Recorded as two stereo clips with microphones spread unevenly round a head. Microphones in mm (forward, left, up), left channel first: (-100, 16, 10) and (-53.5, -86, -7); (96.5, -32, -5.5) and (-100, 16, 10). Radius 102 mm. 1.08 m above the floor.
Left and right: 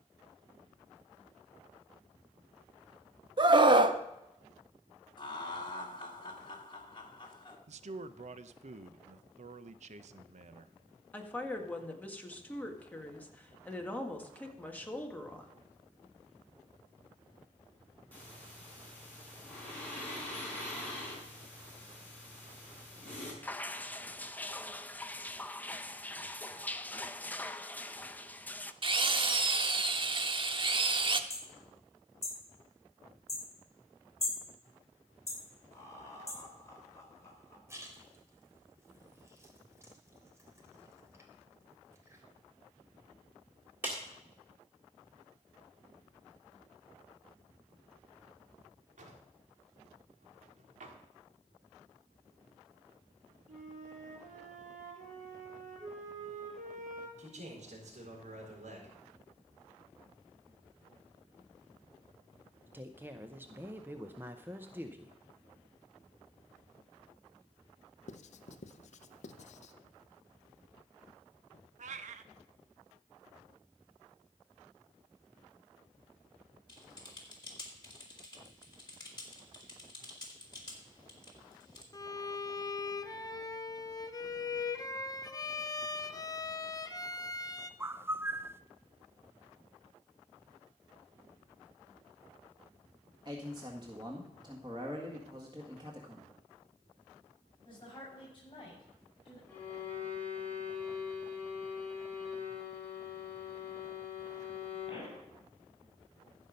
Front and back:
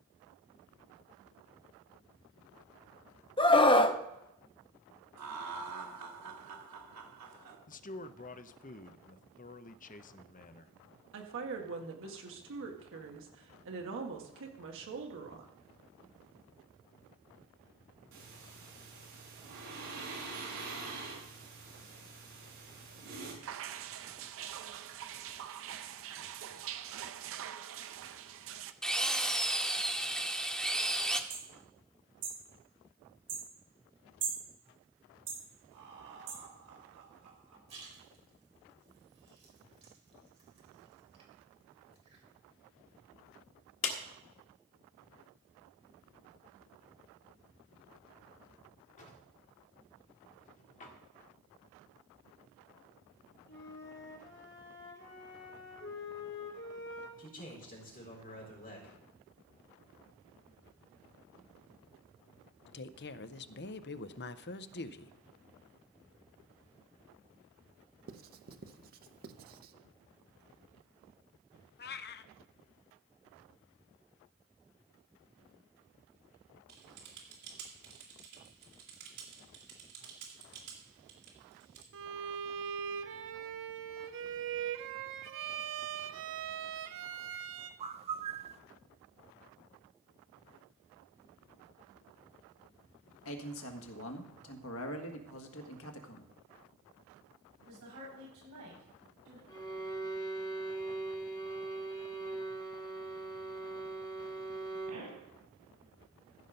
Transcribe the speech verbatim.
The steward brought his food in a thoroughly chastened manner. I fired one that Mister Stewart carries, and it almost kicked my shoulder off. She changed and stood on her other leg. Take care of this baby was my first duty. eighteen seventy-one, temporarily deposited in catacomb. Does the heart leap tonight?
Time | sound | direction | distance
3.4 | a scream | 65° right | 0.7 m
5.2 | laughter | 160° left | 2.5 m
7.7 | a man speaking | 65° right | 0.6 m
11.1 | a woman speaking | 165° right | 2.0 m
18.1 | breathing | 170° right | 6 m
23.4 | dripping | 165° right | 0.7 m
28.8 | a drill | 105° right | 0.9 m
31.3 | hammering | 175° left | 5.5 m
35.7 | laughter | 175° left | 4.5 m
37.7 | a splash | 135° right | 3.5 m
43.8 | a clap | 15° left | 1.6 m
49.0 | a drawer | 70° right | 1.7 m
53.5 | a flute | 55° right | 4.5 m
57.2 | a man speaking | 60° right | 4 m
62.7 | a woman speaking | 5° left | 0.5 m
68.1 | writing | 120° left | 0.7 m
71.8 | a cat meowing | 50° right | 0.5 m
76.7 | typing on a keyboard | 165° left | 3 m
81.9 | a violin | 170° left | 0.8 m
87.8 | a bird | 130° right | 0.5 m
93.2 | a man speaking | 5° right | 1.6 m
97.7 | a woman speaking | 165° left | 6 m
99.5 | a violin | 55° left | 1.0 m
104.9 | a pop | 155° left | 5.5 m